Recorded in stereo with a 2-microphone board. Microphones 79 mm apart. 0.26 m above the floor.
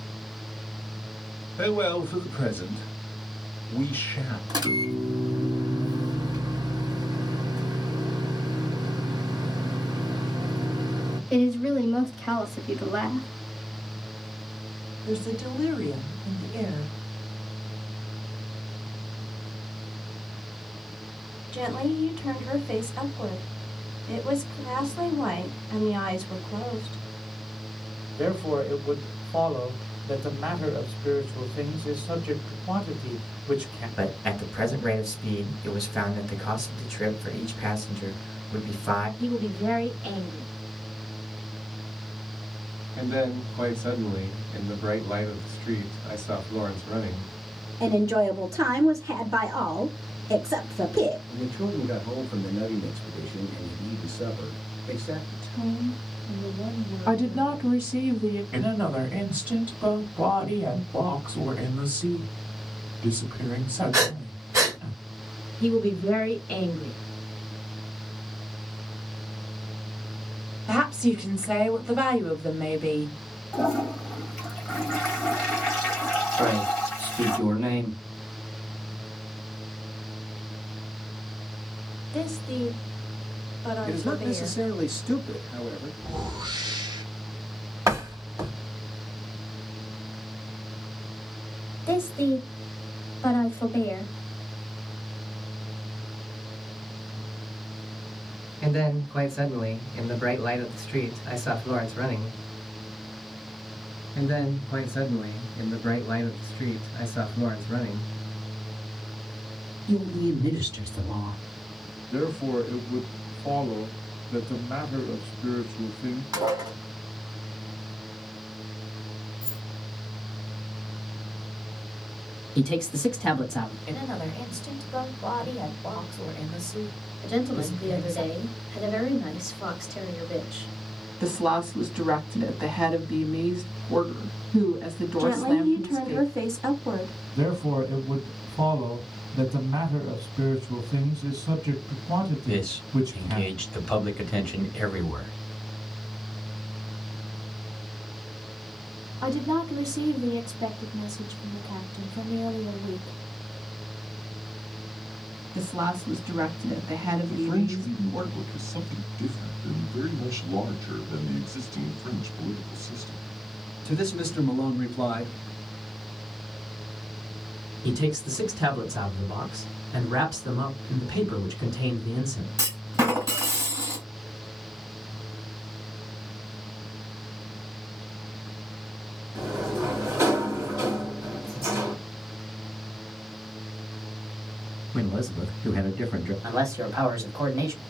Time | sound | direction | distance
1.6 | a man speaking | 25° left (ahead or behind) | 1.1 m
4.5 | a microwave | 60° right (ahead or behind) | 1.9 m
11.3 | a woman speaking | centre (ahead or behind) | 1.2 m
15.1 | a woman speaking | 10° right (ahead or behind) | 1.2 m
21.5 | a woman speaking | 15° right (ahead or behind) | 1.1 m
28.2 | a man speaking | 15° right (ahead or behind) | 1.1 m
34.0 | a man speaking | centre (ahead or behind) | 2.0 m
39.2 | a woman speaking | 10° right (ahead or behind) | 1.1 m
43.0 | a man speaking | 30° right (ahead or behind) | 1.7 m
47.8 | a woman speaking | 45° right (ahead or behind) | 1.5 m
51.3 | a man speaking | 30° right (ahead or behind) | 1.4 m
55.3 | a woman speaking | 10° left (ahead or behind) | 1.5 m
57.0 | a woman speaking | 30° right (ahead or behind) | 1.5 m
58.5 | a woman speaking | 20° right (ahead or behind) | 1.2 m
63.9 | breathing | 40° right (ahead or behind) | 1.8 m
65.6 | a woman speaking | 15° left (ahead or behind) | 1.6 m
70.7 | a woman speaking | 5° right (ahead or behind) | 0.9 m
73.5 | a toilet flushing | 5° left (ahead or behind) | 1.4 m
76.4 | a man speaking | 20° right (ahead or behind) | 1.8 m
82.1 | a woman speaking | centre (ahead or behind) | 1.0 m
83.8 | a man speaking | 5° right (ahead or behind) | 1.5 m
86.0 | a whoosh | 65° right (ahead or behind) | 0.8 m
87.9 | a door slam | 40° right (ahead or behind) | 0.9 m
91.9 | a woman speaking | 30° left (ahead or behind) | 1.0 m
98.6 | a man speaking | centre (ahead or behind) | 1.9 m
104.2 | a man speaking | 25° left (ahead or behind) | 1.6 m
109.9 | a woman speaking | 40° right (ahead or behind) | 2.0 m
112.1 | a man speaking | 10° right (ahead or behind) | 1.5 m
116.3 | dishes clattering | 55° right (ahead or behind) | 1.3 m
119.4 | keys jangling | 60° right (ahead or behind) | 2.0 m
122.5 | a man speaking | 10° left (ahead or behind) | 1.3 m
123.9 | a woman speaking | 5° left (ahead or behind) | 1.0 m
127.2 | a woman speaking | 5° right (ahead or behind) | 1.2 m
131.2 | a woman speaking | 15° right (ahead or behind) | 1.2 m
135.2 | a woman speaking | 40° right (ahead or behind) | 1.3 m
137.3 | a man speaking | 55° right (ahead or behind) | 2 m
142.5 | a man speaking | 10° left (ahead or behind) | 1.1 m
149.2 | a woman speaking | 55° right (ahead or behind) | 1.5 m
155.5 | a woman speaking | 45° right (ahead or behind) | 1.8 m
157.2 | a man speaking | 40° right (ahead or behind) | 1.3 m
163.8 | a man speaking | 10° left (ahead or behind) | 1.3 m
167.8 | a man speaking | 45° right (ahead or behind) | 2 m
172.6 | a clunk | 40° right (ahead or behind) | 1.9 m
179.3 | a sliding door | 35° right (ahead or behind) | 1.5 m
184.9 | a man speaking | 5° left (ahead or behind) | 1.4 m
186.4 | a man speaking | 40° right (ahead or behind) | 1.1 m